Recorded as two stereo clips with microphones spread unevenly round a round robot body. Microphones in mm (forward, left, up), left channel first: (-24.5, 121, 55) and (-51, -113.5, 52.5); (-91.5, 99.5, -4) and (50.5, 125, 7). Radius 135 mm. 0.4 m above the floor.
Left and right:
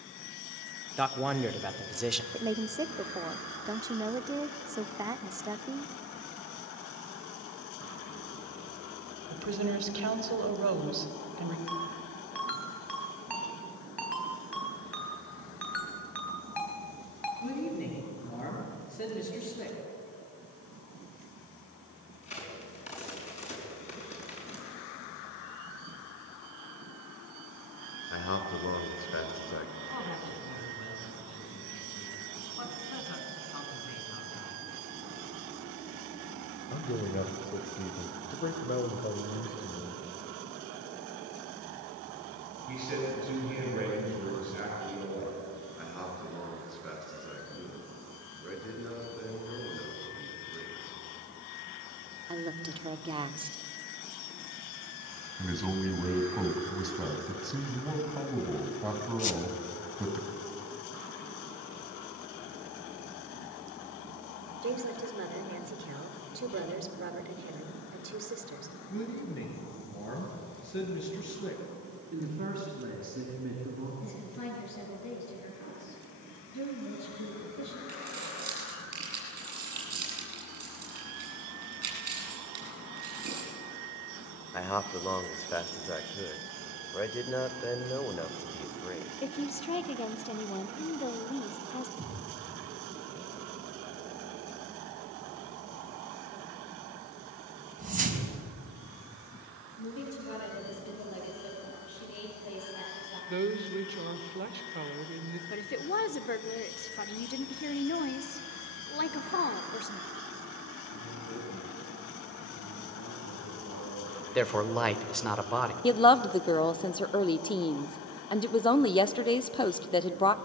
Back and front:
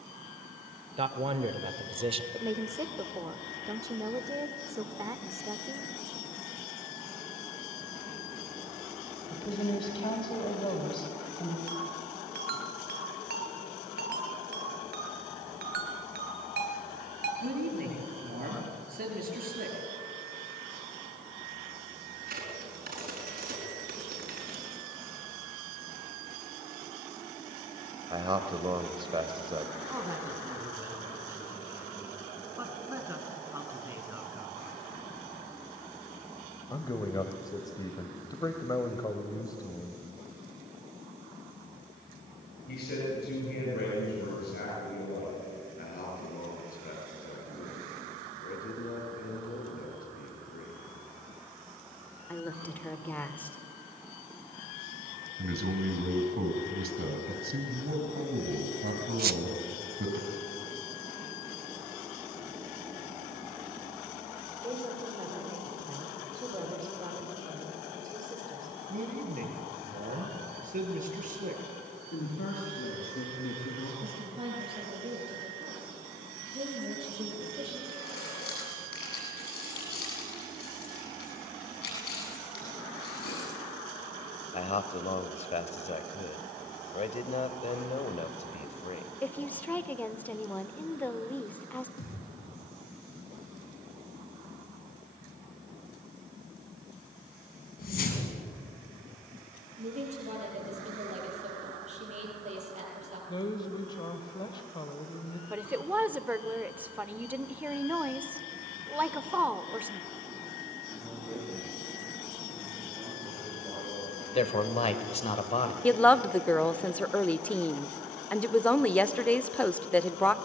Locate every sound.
1.0 s a man speaking: 10° right, 1.2 m
2.3 s a woman speaking: 40° right, 0.9 m
9.3 s a woman speaking: 105° right, 2 m
11.7 s a ringtone: straight ahead, 3.5 m
17.4 s a man speaking: 25° left, 7 m
22.2 s a crack: 20° left, 5 m
28.1 s a man speaking: 65° left, 1.8 m
29.9 s a man speaking: 80° left, 4.5 m
36.7 s a man speaking: 130° left, 1.8 m
42.7 s a man speaking: 150° right, 9 m
45.8 s a man speaking: 175° left, 7.5 m
52.3 s a woman speaking: 120° right, 1.1 m
55.4 s a man speaking: 10° right, 3 m
59.2 s a squeak: 20° left, 0.7 m
64.6 s a woman speaking: 65° right, 1.8 m
68.9 s a man speaking: 40° left, 6.5 m
72.1 s a woman speaking: 150° right, 5 m
74.0 s a woman speaking: 60° left, 10 m
77.9 s keys jangling: 145° right, 9 m
84.5 s a man speaking: 165° left, 1.5 m
89.2 s a woman speaking: 130° left, 1.1 m
92.0 s a thud: straight behind, 7 m
97.8 s a whoosh: 150° right, 3.5 m
99.8 s a woman speaking: 50° left, 9.5 m
103.3 s a woman speaking: 120° right, 1.6 m
105.5 s a woman speaking: 90° left, 1.1 m
110.9 s a man speaking: 95° left, 8.5 m
114.3 s a man speaking: 170° left, 2 m
115.8 s a woman speaking: 130° left, 0.8 m